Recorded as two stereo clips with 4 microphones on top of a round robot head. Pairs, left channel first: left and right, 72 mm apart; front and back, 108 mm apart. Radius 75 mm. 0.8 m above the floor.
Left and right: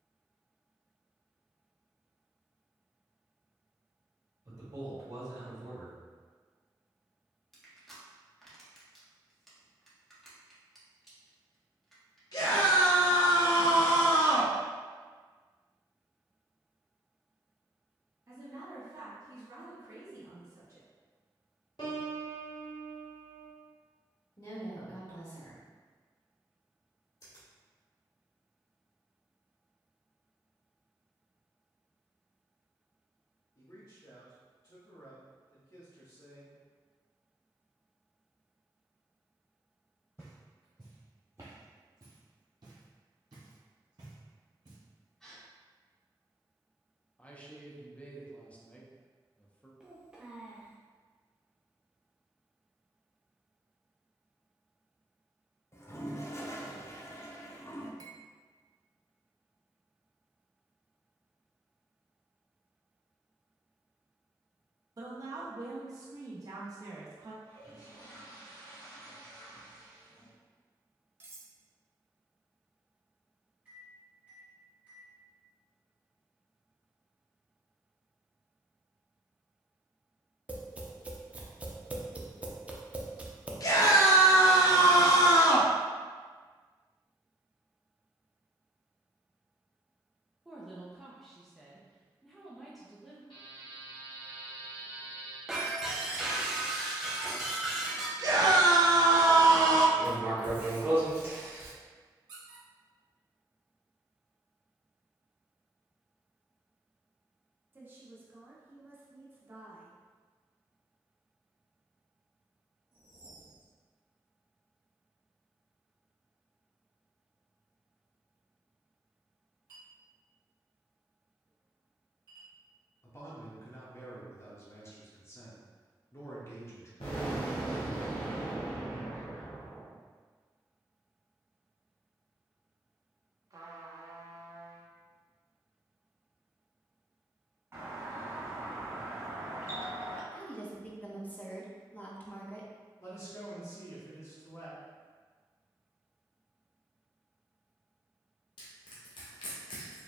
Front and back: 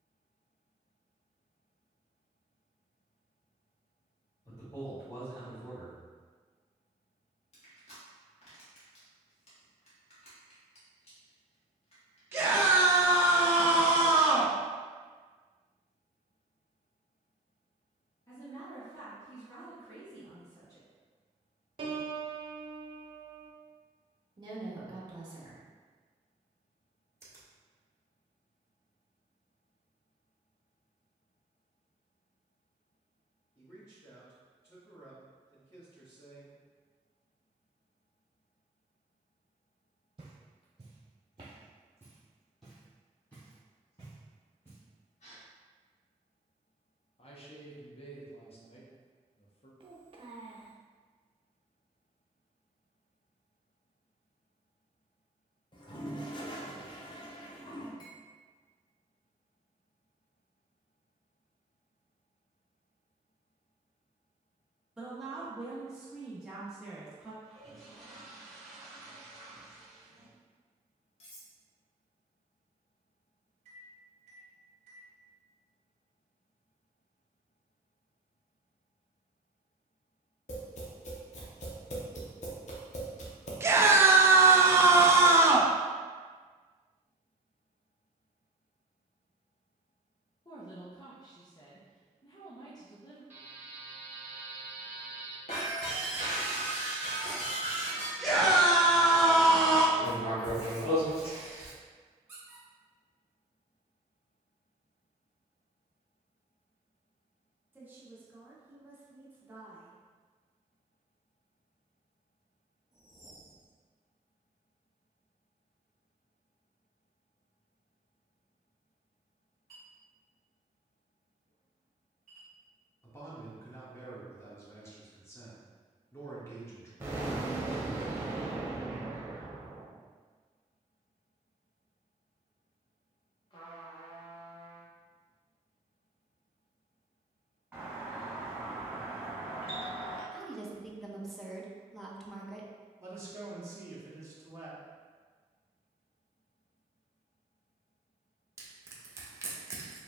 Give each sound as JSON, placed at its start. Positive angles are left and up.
{"t": 4.5, "sound": "a man speaking", "azimuth_deg": -55, "distance_m": 2.0}
{"t": 7.5, "sound": "crushing", "azimuth_deg": 5, "distance_m": 1.5}
{"t": 12.3, "sound": "a scream", "azimuth_deg": 115, "distance_m": 1.3}
{"t": 18.3, "sound": "a woman speaking", "azimuth_deg": -55, "distance_m": 1.5}
{"t": 21.8, "sound": "a piano", "azimuth_deg": 145, "distance_m": 0.6}
{"t": 24.4, "sound": "a woman speaking", "azimuth_deg": 135, "distance_m": 1.6}
{"t": 27.2, "sound": "a finger snap", "azimuth_deg": 120, "distance_m": 1.9}
{"t": 33.5, "sound": "a man speaking", "azimuth_deg": 60, "distance_m": 1.2}
{"t": 40.2, "sound": "footsteps", "azimuth_deg": 160, "distance_m": 1.2}
{"t": 45.2, "sound": "a gasp", "azimuth_deg": 5, "distance_m": 2.0}
{"t": 47.2, "sound": "a man speaking", "azimuth_deg": 20, "distance_m": 0.8}
{"t": 49.8, "sound": "a child speaking", "azimuth_deg": -165, "distance_m": 0.8}
{"t": 55.7, "sound": "a toilet flushing", "azimuth_deg": 40, "distance_m": 0.5}
{"t": 58.0, "sound": "cutlery clinking", "azimuth_deg": -55, "distance_m": 0.6}
{"t": 65.0, "sound": "a woman speaking", "azimuth_deg": -95, "distance_m": 0.6}
{"t": 67.4, "sound": "a toilet flushing", "azimuth_deg": 90, "distance_m": 2.0}
{"t": 71.2, "sound": "cutlery clinking", "azimuth_deg": -35, "distance_m": 0.8}
{"t": 73.7, "sound": "a microwave", "azimuth_deg": -165, "distance_m": 0.9}
{"t": 80.5, "sound": "tapping", "azimuth_deg": -20, "distance_m": 0.7}
{"t": 83.6, "sound": "a scream", "azimuth_deg": 120, "distance_m": 0.7}
{"t": 90.5, "sound": "a woman speaking", "azimuth_deg": 0, "distance_m": 0.7}
{"t": 93.3, "sound": "a buzzer", "azimuth_deg": 115, "distance_m": 1.3}
{"t": 95.5, "sound": "breaking glass", "azimuth_deg": -5, "distance_m": 0.9}
{"t": 98.2, "sound": "a scream", "azimuth_deg": -90, "distance_m": 1.0}
{"t": 100.0, "sound": "writing", "azimuth_deg": -30, "distance_m": 1.5}
{"t": 102.3, "sound": "a squeak", "azimuth_deg": -105, "distance_m": 1.1}
{"t": 107.7, "sound": "a woman speaking", "azimuth_deg": -120, "distance_m": 0.9}
{"t": 112.9, "sound": "a whoosh", "azimuth_deg": -25, "distance_m": 1.7}
{"t": 119.7, "sound": "a clink", "azimuth_deg": -85, "distance_m": 1.7}
{"t": 123.0, "sound": "a man speaking", "azimuth_deg": 55, "distance_m": 1.4}
{"t": 127.0, "sound": "an explosion", "azimuth_deg": 115, "distance_m": 1.0}
{"t": 133.5, "sound": "a trumpet", "azimuth_deg": -45, "distance_m": 0.8}
{"t": 137.7, "sound": "a doorbell", "azimuth_deg": -110, "distance_m": 1.6}
{"t": 140.3, "sound": "a woman speaking", "azimuth_deg": 85, "distance_m": 0.8}
{"t": 143.0, "sound": "a man speaking", "azimuth_deg": 125, "distance_m": 1.3}
{"t": 148.6, "sound": "crushing", "azimuth_deg": 120, "distance_m": 0.7}